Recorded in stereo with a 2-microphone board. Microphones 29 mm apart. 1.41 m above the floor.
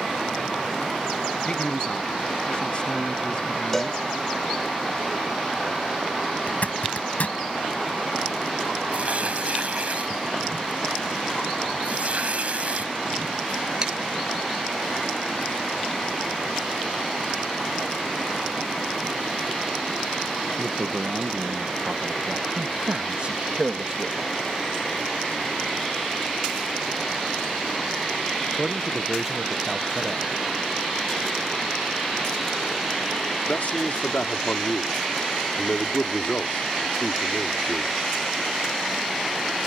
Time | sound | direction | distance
1.4 | a man speaking | 35° left (ahead or behind) | ?
3.7 | a cowbell | 15° left (ahead or behind) | ?
6.5 | a zipper | 60° left (ahead or behind) | ?
8.9 | tearing paper | 45° right (ahead or behind) | ?
13.8 | sawing | 30° right (ahead or behind) | ?
20.6 | a man speaking | 45° right (ahead or behind) | ?
22.5 | a man speaking | 45° right (ahead or behind) | ?
28.5 | a man speaking | 15° right (ahead or behind) | ?
33.5 | a man speaking | 60° left (ahead or behind) | ?